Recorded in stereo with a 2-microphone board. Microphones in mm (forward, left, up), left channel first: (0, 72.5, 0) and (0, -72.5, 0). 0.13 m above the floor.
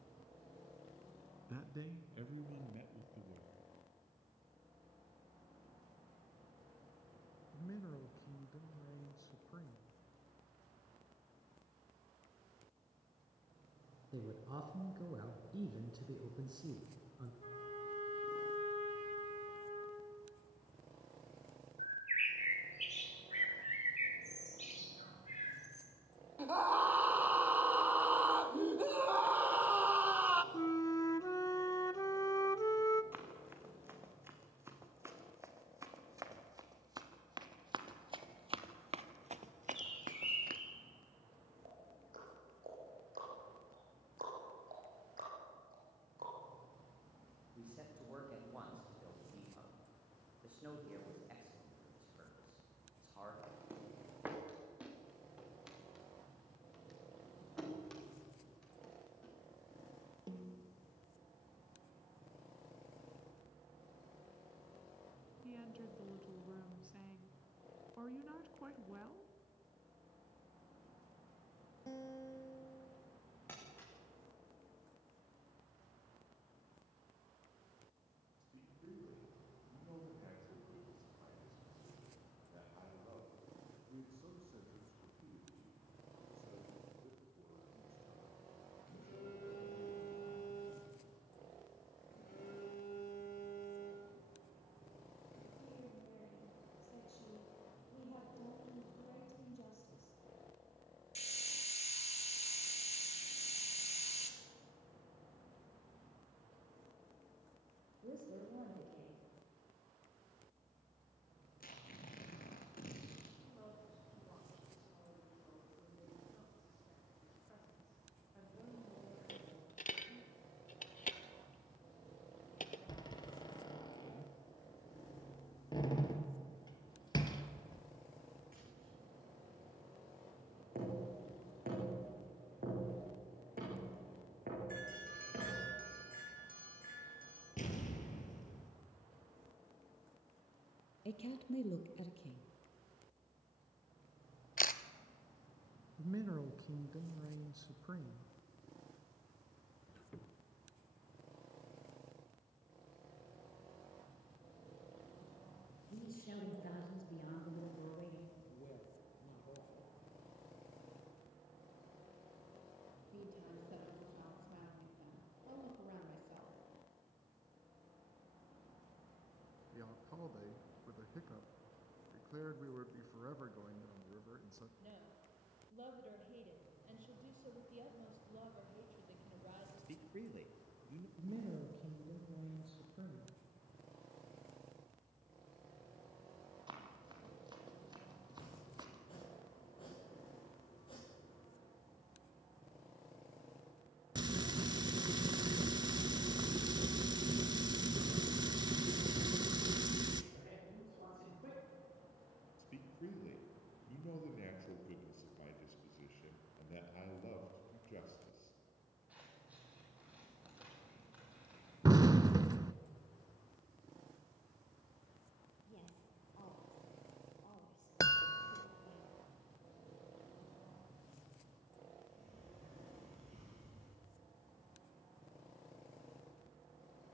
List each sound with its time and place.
1.5 s a man speaking: 10° right (ahead or behind), 1.1 m; by 3.6 s 65° right (ahead or behind), 3 m
7.5 s a man speaking: 25° left (ahead or behind), 1.2 m
14.1 s a man speaking: 30° right (ahead or behind), 1.9 m
17.4 s a trumpet: 45° left (ahead or behind), 6.5 m
21.8 s a bird: 50° left (ahead or behind), 2.5 m
26.4 s a scream: 10° right (ahead or behind), 1.2 m
30.5 s a flute: 25° left (ahead or behind), 0.5 m
33.1 s running footsteps: 15° right (ahead or behind), 4.5 m; by 40.6 s 80° right, 1.2 m
39.7 s a bird: 40° left (ahead or behind), 3 m
41.6 s ticking: 75° right (ahead or behind), 7 m
47.5 s a man speaking: 10° right (ahead or behind), 7.5 m
53.4 s footsteps: 15° right (ahead or behind), 5.5 m; by 59.3 s 10° left (ahead or behind), 8.5 m
60.3 s a snare drum: 30° right (ahead or behind), 2.5 m
65.4 s a woman speaking: 10° right (ahead or behind), 1.2 m
71.9 s a guitar: 20° left (ahead or behind), 1.1 m
73.5 s crumpling: 15° left (ahead or behind), 9.5 m
78.4 s a man speaking: 30° right (ahead or behind), 8.5 m
83.9 s a man speaking: 40° right (ahead or behind), 6.5 m
88.9 s a phone buzzing: 85° left, 5 m
95.6 s a woman speaking: 45° left (ahead or behind), 7 m
101.2 s a hiss: 50° left (ahead or behind), 2.5 m
108.0 s a woman speaking: 70° right (ahead or behind), 7.5 m
111.6 s tearing paper: 85° left, 3 m
113.4 s a woman speaking: centre (ahead or behind), 10 m
119.3 s a dropped coin: 65° left (ahead or behind), 1.2 m
122.9 s a door slam: 30° left (ahead or behind), 1.8 m
128.5 s tapping: 80° right, 9 m
134.7 s a doorbell: 75° right (ahead or behind), 8 m
137.6 s an explosion: 60° left (ahead or behind), 2.5 m
141.1 s a woman speaking: 45° left (ahead or behind), 2.0 m
144.6 s a camera shutter: 70° left (ahead or behind), 0.7 m
146.0 s a man speaking: 25° right (ahead or behind), 1.2 m
149.9 s a squeak: 10° left (ahead or behind), 0.9 m
155.9 s a man speaking: 80° left, 6 m
158.4 s a woman speaking: 65° left (ahead or behind), 3.5 m
163.1 s a woman speaking: 75° right (ahead or behind), 5 m
169.7 s a man speaking: 20° right (ahead or behind), 1.5 m
174.8 s a woman speaking: 60° right (ahead or behind), 3.5 m
179.8 s a man speaking: 55° right (ahead or behind), 2 m
181.2 s a man speaking: 40° right (ahead or behind), 3 m
186.7 s running footsteps: 30° right (ahead or behind), 5.5 m; by 189.2 s 25° right (ahead or behind), 3.5 m
188.2 s chopping: 35° left (ahead or behind), 7 m
194.2 s frying: 30° right (ahead or behind), 1.0 m
200.3 s a man speaking: 80° right, 10 m
202.6 s a man speaking: 60° left (ahead or behind), 3 m
209.1 s scissors: 10° right (ahead or behind), 6 m
211.8 s an explosion: 25° right (ahead or behind), 0.5 m
215.7 s a woman speaking: 55° left (ahead or behind), 4 m
218.0 s a chime: 25° left (ahead or behind), 0.6 m
222.1 s a sliding door: 50° right (ahead or behind), 8 m